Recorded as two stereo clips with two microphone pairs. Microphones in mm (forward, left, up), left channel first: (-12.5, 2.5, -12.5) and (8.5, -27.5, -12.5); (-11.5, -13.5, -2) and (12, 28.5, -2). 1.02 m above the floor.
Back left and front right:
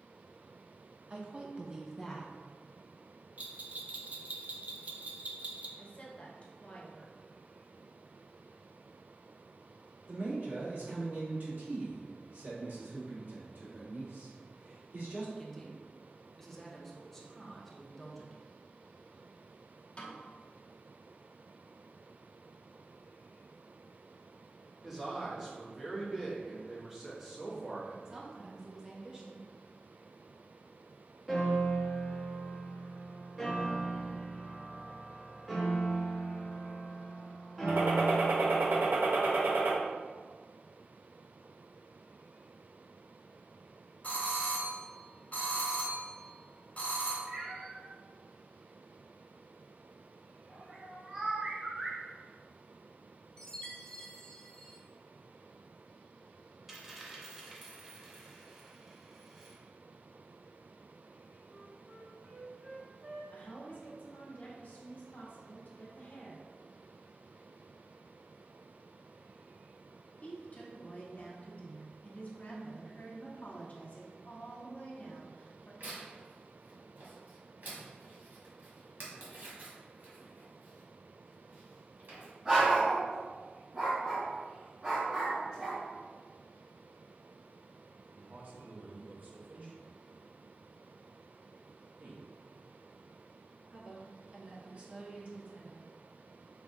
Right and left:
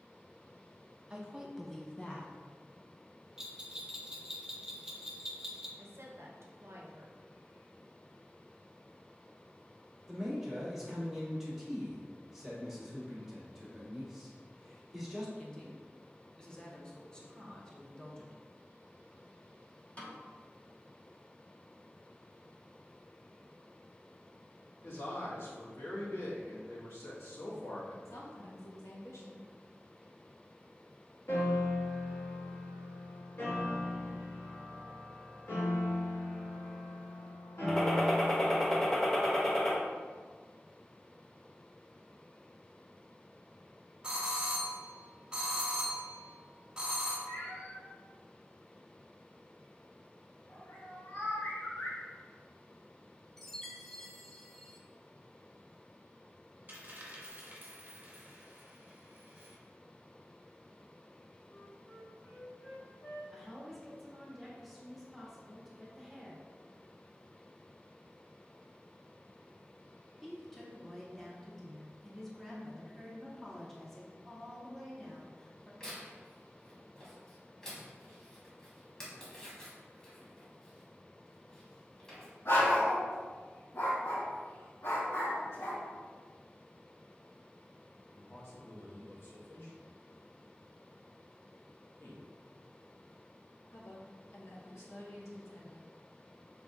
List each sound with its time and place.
1.1 s a woman speaking: 5° right, 0.9 m; by 2.3 s 165° right, 0.7 m
3.4 s a bell: 15° right, 0.6 m
5.8 s a woman speaking: 75° left, 0.8 m
10.1 s a man speaking: 20° right, 1.7 m
15.4 s a woman speaking: 160° right, 0.8 m
20.0 s a snare drum: 175° right, 1.0 m
24.8 s a man speaking: 130° right, 1.5 m
28.1 s a woman speaking: 125° right, 1.1 m
31.3 s a piano: 140° right, 1.3 m
37.7 s a gunshot: 40° right, 0.8 m
44.0 s a doorbell: 125° left, 1.3 m
47.3 s a cat meowing: 120° right, 1.1 m
51.4 s a bird: 95° right, 0.9 m
53.4 s a chime: 165° left, 0.6 m
56.7 s a dropped coin: 20° left, 1.4 m
61.5 s a flute: 95° right, 1.2 m
63.3 s a woman speaking: 150° left, 1.1 m
70.2 s a woman speaking: 155° left, 1.1 m
75.8 s tearing paper: 45° right, 1.5 m
82.5 s a dog barking: 115° right, 1.8 m
88.1 s a man speaking: 90° right, 1.2 m
93.7 s a woman speaking: 110° right, 1.1 m